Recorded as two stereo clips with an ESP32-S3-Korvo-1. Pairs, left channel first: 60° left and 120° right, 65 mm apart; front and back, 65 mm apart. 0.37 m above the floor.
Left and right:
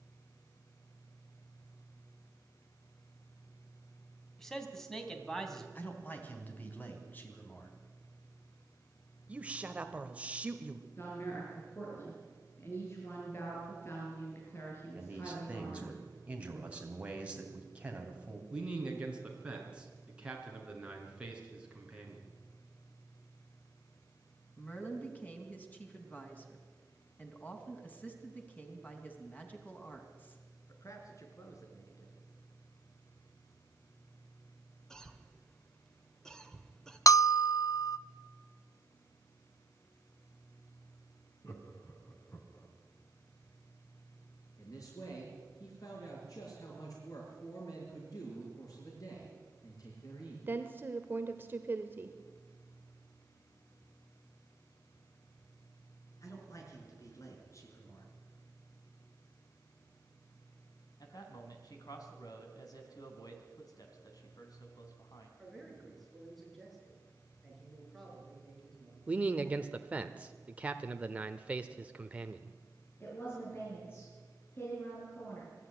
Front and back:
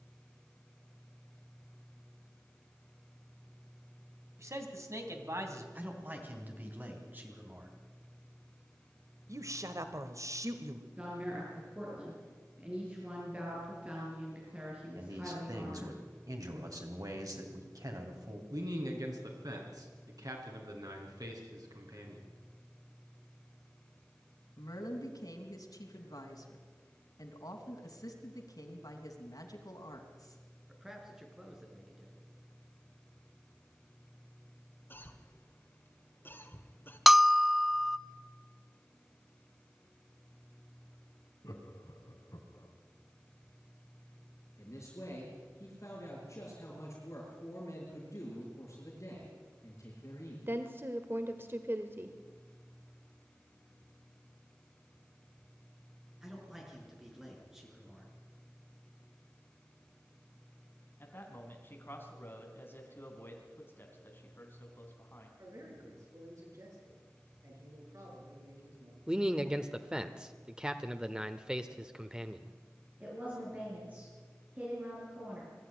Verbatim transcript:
He says the snake advises... I don't like him to be late, she remarked. You shut up or I'll shoot you. John Merrick of Portland, and each one bowed profoundly and declared he was and these things honored. Would injure us in ways that we cannot afford. Leaning against the fence, the captain of the nine faced his companion. Merlin became his chief advisor, and often assisted the king by his magical arts. Or perhaps it's your clothes that make a difference. In this way, he found out just how much work four men could do in the course of a day, and take their ease. Thence to the point of stupidity. I don't like him to be late, she remarked. At that moment, she crossed the road as if to avoid the footsteps that she heard so close behind. Are very graceful and suggestive, and he will probably make his money. Leaning against the fence, the captain of the nine faced his companion. It was the Bangans, hidden round the corner,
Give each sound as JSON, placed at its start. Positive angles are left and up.
{"t": 4.4, "sound": "a man speaking", "azimuth_deg": 140, "distance_m": 2.5}
{"t": 5.8, "sound": "a man speaking", "azimuth_deg": 120, "distance_m": 3.5}
{"t": 9.3, "sound": "a woman speaking", "azimuth_deg": 175, "distance_m": 1.3}
{"t": 11.0, "sound": "a woman speaking", "azimuth_deg": 110, "distance_m": 6.0}
{"t": 14.9, "sound": "a man speaking", "azimuth_deg": 170, "distance_m": 3.0}
{"t": 18.5, "sound": "a man speaking", "azimuth_deg": 165, "distance_m": 4.0}
{"t": 24.6, "sound": "a woman speaking", "azimuth_deg": -5, "distance_m": 3.0}
{"t": 30.7, "sound": "a man speaking", "azimuth_deg": 95, "distance_m": 4.0}
{"t": 34.9, "sound": "a cough", "azimuth_deg": -10, "distance_m": 1.7}
{"t": 37.1, "sound": "a bell", "azimuth_deg": 90, "distance_m": 0.5}
{"t": 41.4, "sound": "laughter", "azimuth_deg": 20, "distance_m": 3.0}
{"t": 44.6, "sound": "a man speaking", "azimuth_deg": 45, "distance_m": 6.5}
{"t": 50.5, "sound": "a woman speaking", "azimuth_deg": -155, "distance_m": 1.1}
{"t": 56.2, "sound": "a man speaking", "azimuth_deg": 95, "distance_m": 6.0}
{"t": 61.0, "sound": "a man speaking", "azimuth_deg": 55, "distance_m": 3.0}
{"t": 65.4, "sound": "a man speaking", "azimuth_deg": 150, "distance_m": 7.0}
{"t": 69.1, "sound": "a man speaking", "azimuth_deg": -130, "distance_m": 0.9}
{"t": 73.0, "sound": "a woman speaking", "azimuth_deg": 115, "distance_m": 7.0}